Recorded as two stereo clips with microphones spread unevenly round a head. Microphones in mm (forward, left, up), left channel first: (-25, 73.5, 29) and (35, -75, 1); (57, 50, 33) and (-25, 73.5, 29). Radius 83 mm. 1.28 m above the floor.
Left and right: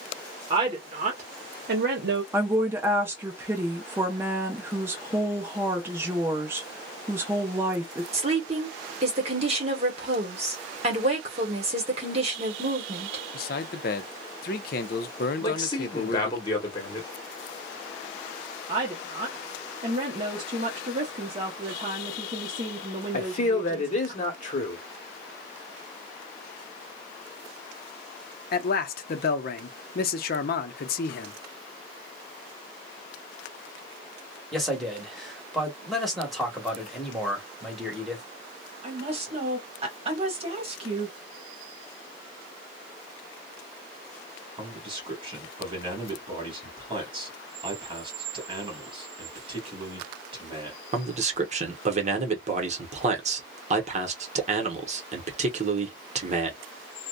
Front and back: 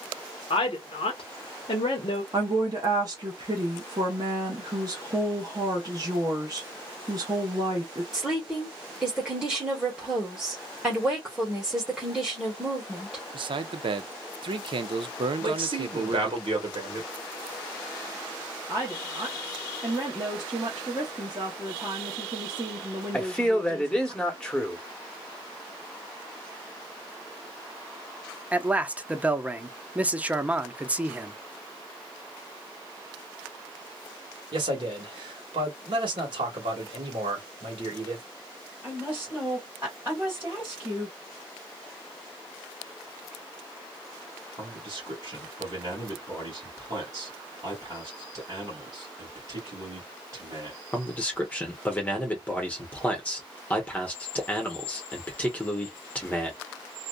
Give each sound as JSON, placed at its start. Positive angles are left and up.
{"t": 0.5, "sound": "a woman speaking", "azimuth_deg": -5, "distance_m": 1.0}
{"t": 2.3, "sound": "a woman speaking", "azimuth_deg": -140, "distance_m": 0.6}
{"t": 8.1, "sound": "a woman speaking", "azimuth_deg": -115, "distance_m": 1.1}
{"t": 13.3, "sound": "a man speaking", "azimuth_deg": 140, "distance_m": 0.5}
{"t": 15.4, "sound": "a man speaking", "azimuth_deg": 180, "distance_m": 1.1}
{"t": 18.7, "sound": "a woman speaking", "azimuth_deg": -125, "distance_m": 0.8}
{"t": 23.1, "sound": "a man speaking", "azimuth_deg": 65, "distance_m": 0.9}
{"t": 28.5, "sound": "a man speaking", "azimuth_deg": 95, "distance_m": 0.6}
{"t": 34.5, "sound": "a man speaking", "azimuth_deg": -155, "distance_m": 1.2}
{"t": 38.8, "sound": "a woman speaking", "azimuth_deg": -120, "distance_m": 1.4}
{"t": 44.6, "sound": "a man speaking", "azimuth_deg": -130, "distance_m": 1.4}
{"t": 50.9, "sound": "a man speaking", "azimuth_deg": -90, "distance_m": 0.8}